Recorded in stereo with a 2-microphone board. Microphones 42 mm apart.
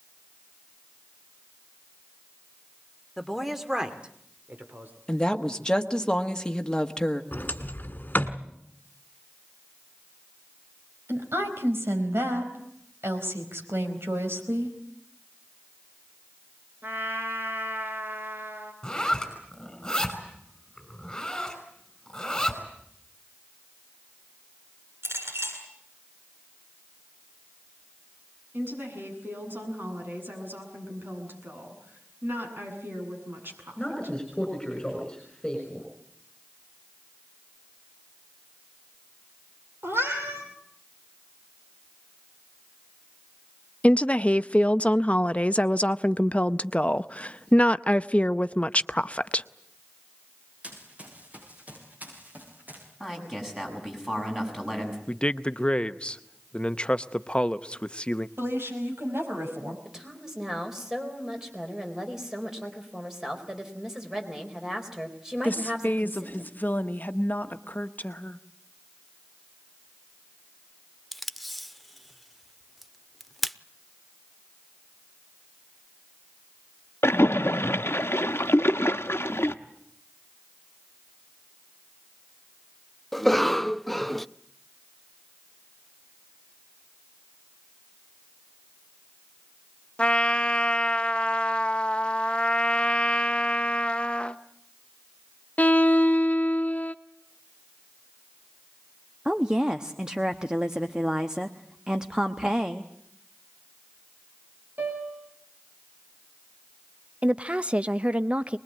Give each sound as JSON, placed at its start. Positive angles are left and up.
{"t": 3.2, "sound": "a man speaking", "side_deg": 5, "distance_m": 2.5}
{"t": 5.1, "sound": "a woman speaking", "side_deg": 20, "distance_m": 1.6}
{"t": 7.3, "sound": "a sliding door", "side_deg": 45, "distance_m": 1.5}
{"t": 11.1, "sound": "a woman speaking", "side_deg": -75, "distance_m": 4.5}
{"t": 16.8, "sound": "a trumpet", "side_deg": -65, "distance_m": 3.5}
{"t": 18.8, "sound": "a zipper", "side_deg": 15, "distance_m": 5.5}
{"t": 25.0, "sound": "a clink", "side_deg": -85, "distance_m": 8.5}
{"t": 28.5, "sound": "a woman speaking", "side_deg": -55, "distance_m": 7.5}
{"t": 33.8, "sound": "a man speaking", "side_deg": 15, "distance_m": 5.5}
{"t": 39.8, "sound": "a cat meowing", "side_deg": -75, "distance_m": 6.5}
{"t": 43.8, "sound": "a woman speaking", "side_deg": 30, "distance_m": 0.6}
{"t": 50.6, "sound": "running footsteps", "side_deg": -30, "distance_m": 8.5}
{"t": 53.0, "sound": "a man speaking", "side_deg": -10, "distance_m": 7.5}
{"t": 55.1, "sound": "a man speaking", "side_deg": 25, "distance_m": 0.8}
{"t": 58.4, "sound": "a woman speaking", "side_deg": -75, "distance_m": 6.0}
{"t": 59.9, "sound": "a woman speaking", "side_deg": -10, "distance_m": 4.5}
{"t": 65.4, "sound": "a woman speaking", "side_deg": 45, "distance_m": 1.2}
{"t": 71.1, "sound": "tape being pulled", "side_deg": 0, "distance_m": 0.6}
{"t": 77.0, "sound": "a splash", "side_deg": 80, "distance_m": 0.9}
{"t": 83.1, "sound": "a cough", "side_deg": 5, "distance_m": 0.6}
{"t": 90.0, "sound": "a trumpet", "side_deg": 25, "distance_m": 0.7}
{"t": 95.6, "sound": "a violin", "side_deg": 40, "distance_m": 0.6}
{"t": 99.2, "sound": "a woman speaking", "side_deg": -20, "distance_m": 0.9}
{"t": 104.8, "sound": "a piano", "side_deg": -50, "distance_m": 5.0}
{"t": 107.2, "sound": "a woman speaking", "side_deg": -30, "distance_m": 0.7}